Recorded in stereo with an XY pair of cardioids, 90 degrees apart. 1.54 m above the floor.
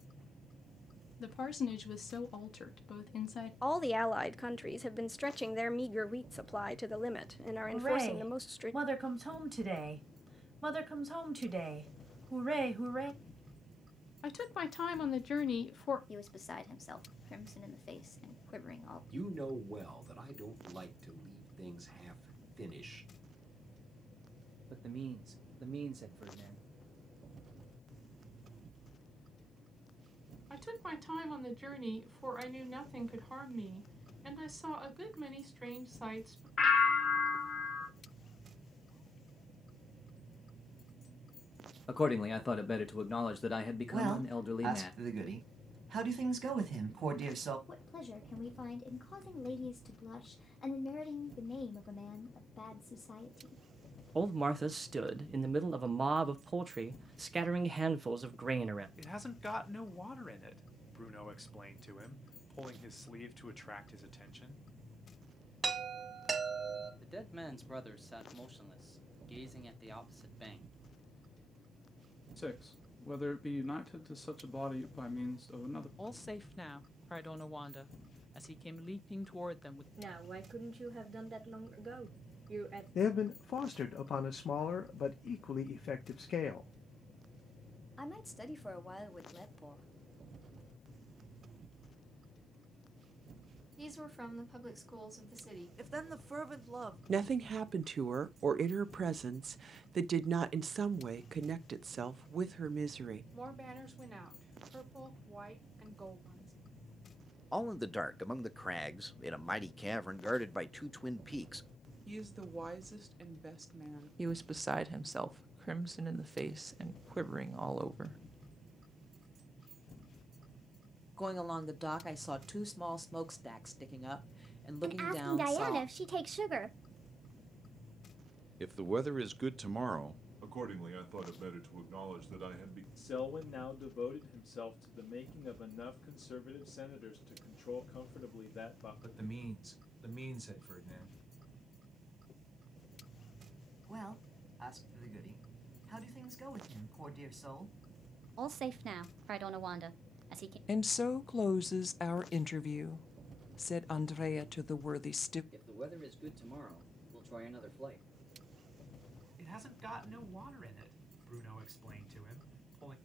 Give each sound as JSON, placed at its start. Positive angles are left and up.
{"t": 1.2, "sound": "a woman speaking", "azimuth_deg": 60, "distance_m": 1.0}
{"t": 3.6, "sound": "a woman speaking", "azimuth_deg": 10, "distance_m": 0.5}
{"t": 7.7, "sound": "a woman speaking", "azimuth_deg": -15, "distance_m": 1.9}
{"t": 14.2, "sound": "a woman speaking", "azimuth_deg": 60, "distance_m": 0.8}
{"t": 16.1, "sound": "a woman speaking", "azimuth_deg": 45, "distance_m": 1.0}
{"t": 19.1, "sound": "a man speaking", "azimuth_deg": -25, "distance_m": 1.7}
{"t": 24.7, "sound": "a man speaking", "azimuth_deg": -55, "distance_m": 0.6}
{"t": 30.5, "sound": "a woman speaking", "azimuth_deg": -10, "distance_m": 1.9}
{"t": 36.6, "sound": "a bell", "azimuth_deg": 50, "distance_m": 0.9}
{"t": 41.9, "sound": "a man speaking", "azimuth_deg": 30, "distance_m": 0.8}
{"t": 43.9, "sound": "a man speaking", "azimuth_deg": -60, "distance_m": 1.5}
{"t": 47.7, "sound": "a woman speaking", "azimuth_deg": 40, "distance_m": 0.9}
{"t": 54.1, "sound": "a man speaking", "azimuth_deg": -30, "distance_m": 0.7}
{"t": 59.0, "sound": "a man speaking", "azimuth_deg": 20, "distance_m": 1.0}
{"t": 65.6, "sound": "a chime", "azimuth_deg": -35, "distance_m": 1.5}
{"t": 67.0, "sound": "a man speaking", "azimuth_deg": -5, "distance_m": 1.2}
{"t": 72.4, "sound": "a man speaking", "azimuth_deg": 15, "distance_m": 0.9}
{"t": 76.0, "sound": "a woman speaking", "azimuth_deg": 10, "distance_m": 0.6}
{"t": 80.0, "sound": "a woman speaking", "azimuth_deg": -40, "distance_m": 1.4}
{"t": 83.0, "sound": "a man speaking", "azimuth_deg": 60, "distance_m": 0.7}
{"t": 88.0, "sound": "a woman speaking", "azimuth_deg": 10, "distance_m": 1.0}
{"t": 93.8, "sound": "a woman speaking", "azimuth_deg": -5, "distance_m": 1.6}
{"t": 95.8, "sound": "a woman speaking", "azimuth_deg": -30, "distance_m": 0.7}
{"t": 97.1, "sound": "a woman speaking", "azimuth_deg": -50, "distance_m": 0.6}
{"t": 103.3, "sound": "a woman speaking", "azimuth_deg": -20, "distance_m": 1.7}
{"t": 107.5, "sound": "a man speaking", "azimuth_deg": 5, "distance_m": 0.5}
{"t": 112.1, "sound": "a woman speaking", "azimuth_deg": -20, "distance_m": 1.2}
{"t": 114.2, "sound": "a woman speaking", "azimuth_deg": -20, "distance_m": 0.6}
{"t": 121.2, "sound": "a woman speaking", "azimuth_deg": 0, "distance_m": 1.0}
{"t": 124.8, "sound": "a woman speaking", "azimuth_deg": -40, "distance_m": 0.5}
{"t": 128.6, "sound": "a man speaking", "azimuth_deg": -30, "distance_m": 0.5}
{"t": 130.4, "sound": "a man speaking", "azimuth_deg": -60, "distance_m": 1.0}
{"t": 133.0, "sound": "a man speaking", "azimuth_deg": 60, "distance_m": 1.0}
{"t": 139.0, "sound": "a man speaking", "azimuth_deg": -10, "distance_m": 1.8}
{"t": 143.9, "sound": "a man speaking", "azimuth_deg": -15, "distance_m": 2.0}
{"t": 148.4, "sound": "a woman speaking", "azimuth_deg": -65, "distance_m": 0.6}
{"t": 150.7, "sound": "a woman speaking", "azimuth_deg": 40, "distance_m": 0.6}
{"t": 155.5, "sound": "a man speaking", "azimuth_deg": -15, "distance_m": 1.4}
{"t": 159.4, "sound": "a man speaking", "azimuth_deg": -20, "distance_m": 1.9}